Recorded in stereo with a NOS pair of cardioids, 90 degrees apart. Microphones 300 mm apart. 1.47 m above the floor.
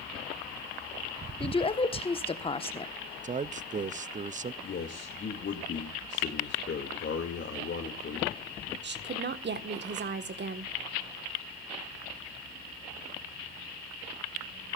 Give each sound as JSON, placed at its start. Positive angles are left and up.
{"t": 1.4, "sound": "a woman speaking", "azimuth_deg": 20, "distance_m": 1.3}
{"t": 3.2, "sound": "a man speaking", "azimuth_deg": -25, "distance_m": 0.5}
{"t": 4.6, "sound": "a man speaking", "azimuth_deg": 40, "distance_m": 2.5}
{"t": 8.8, "sound": "a woman speaking", "azimuth_deg": -40, "distance_m": 1.6}